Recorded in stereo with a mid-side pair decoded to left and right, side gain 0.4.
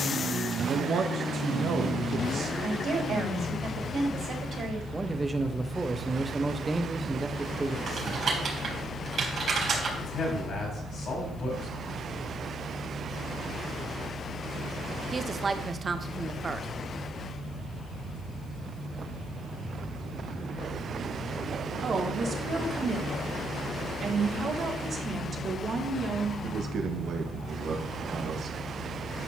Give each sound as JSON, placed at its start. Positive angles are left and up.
{"t": 0.7, "sound": "a man speaking", "azimuth_deg": -70, "distance_m": 0.9}
{"t": 2.6, "sound": "a woman speaking", "azimuth_deg": -70, "distance_m": 4.5}
{"t": 4.9, "sound": "a man speaking", "azimuth_deg": -20, "distance_m": 1.1}
{"t": 7.9, "sound": "typing on a keyboard", "azimuth_deg": -55, "distance_m": 4.0}
{"t": 10.0, "sound": "a man speaking", "azimuth_deg": 65, "distance_m": 4.0}
{"t": 15.1, "sound": "a woman speaking", "azimuth_deg": -35, "distance_m": 1.0}
{"t": 21.8, "sound": "a woman speaking", "azimuth_deg": -50, "distance_m": 2.5}
{"t": 26.4, "sound": "a man speaking", "azimuth_deg": -65, "distance_m": 1.7}